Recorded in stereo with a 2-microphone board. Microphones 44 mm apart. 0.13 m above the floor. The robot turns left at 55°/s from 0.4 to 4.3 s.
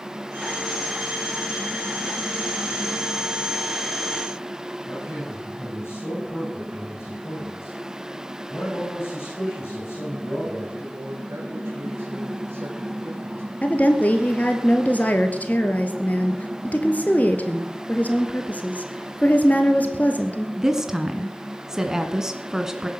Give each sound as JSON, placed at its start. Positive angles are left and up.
{"t": 4.9, "sound": "a man speaking", "side_deg": 65, "distance_m": 7.5}
{"t": 10.9, "sound": "a man speaking", "side_deg": -65, "distance_m": 5.5}
{"t": 13.6, "sound": "a woman speaking", "side_deg": 35, "distance_m": 2.0}
{"t": 20.6, "sound": "a woman speaking", "side_deg": -10, "distance_m": 1.6}